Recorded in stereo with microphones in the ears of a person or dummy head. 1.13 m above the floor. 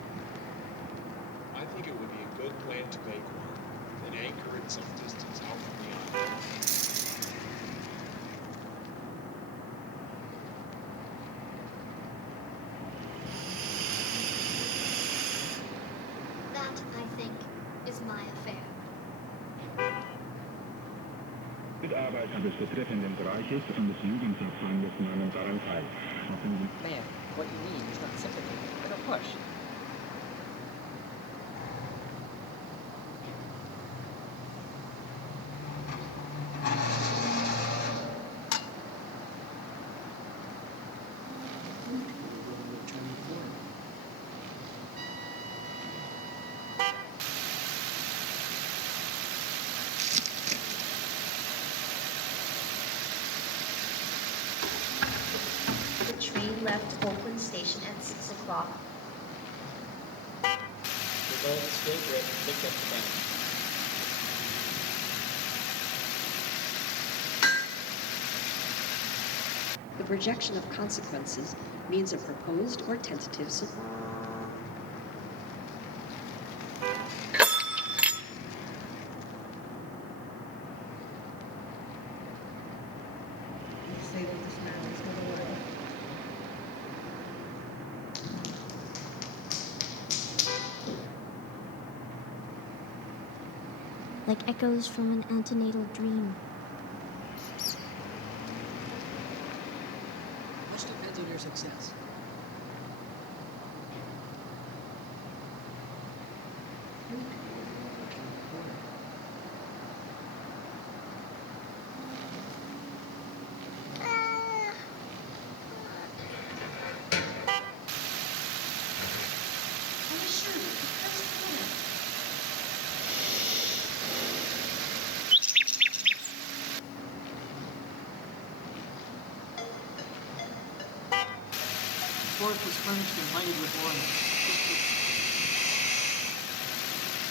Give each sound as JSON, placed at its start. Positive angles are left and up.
{"t": 1.5, "sound": "a man speaking", "side_deg": 45, "distance_m": 3.5}
{"t": 6.6, "sound": "a dropped coin", "side_deg": -55, "distance_m": 0.8}
{"t": 13.3, "sound": "a hiss", "side_deg": -75, "distance_m": 3.5}
{"t": 16.5, "sound": "a woman speaking", "side_deg": 45, "distance_m": 5.0}
{"t": 21.8, "sound": "a man speaking", "side_deg": -45, "distance_m": 1.0}
{"t": 26.8, "sound": "a man speaking", "side_deg": 30, "distance_m": 1.6}
{"t": 31.6, "sound": "a sliding door", "side_deg": 60, "distance_m": 7.5}
{"t": 38.5, "sound": "dishes clattering", "side_deg": 75, "distance_m": 1.1}
{"t": 41.9, "sound": "a man speaking", "side_deg": -50, "distance_m": 2.5}
{"t": 45.0, "sound": "a trumpet", "side_deg": -50, "distance_m": 7.5}
{"t": 50.0, "sound": "crumpling", "side_deg": -35, "distance_m": 1.0}
{"t": 54.6, "sound": "running footsteps", "side_deg": -75, "distance_m": 6.5}
{"t": 56.1, "sound": "a woman speaking", "side_deg": 10, "distance_m": 6.0}
{"t": 61.3, "sound": "a man speaking", "side_deg": 35, "distance_m": 4.5}
{"t": 67.4, "sound": "hammering", "side_deg": 80, "distance_m": 3.5}
{"t": 70.0, "sound": "a man speaking", "side_deg": 50, "distance_m": 2.0}
{"t": 73.8, "sound": "typing on a keyboard", "side_deg": 15, "distance_m": 8.5}
{"t": 77.3, "sound": "a bell", "side_deg": -15, "distance_m": 1.3}
{"t": 83.8, "sound": "a woman speaking", "side_deg": 55, "distance_m": 7.5}
{"t": 88.2, "sound": "running footsteps", "side_deg": 50, "distance_m": 4.5}
{"t": 94.3, "sound": "a woman speaking", "side_deg": 70, "distance_m": 0.5}
{"t": 97.4, "sound": "a squeak", "side_deg": 65, "distance_m": 4.0}
{"t": 100.7, "sound": "a man speaking", "side_deg": -75, "distance_m": 3.5}
{"t": 107.1, "sound": "a man speaking", "side_deg": -10, "distance_m": 9.0}
{"t": 113.9, "sound": "a cat meowing", "side_deg": 50, "distance_m": 0.6}
{"t": 116.2, "sound": "a cupboard door", "side_deg": 75, "distance_m": 3.5}
{"t": 120.1, "sound": "a woman speaking", "side_deg": -60, "distance_m": 7.0}
{"t": 122.9, "sound": "breathing", "side_deg": -10, "distance_m": 7.5}
{"t": 125.3, "sound": "a bird", "side_deg": -10, "distance_m": 1.4}
{"t": 129.6, "sound": "a ringtone", "side_deg": 40, "distance_m": 7.0}
{"t": 132.2, "sound": "a man speaking", "side_deg": 30, "distance_m": 3.0}
{"t": 133.8, "sound": "a hiss", "side_deg": 35, "distance_m": 6.5}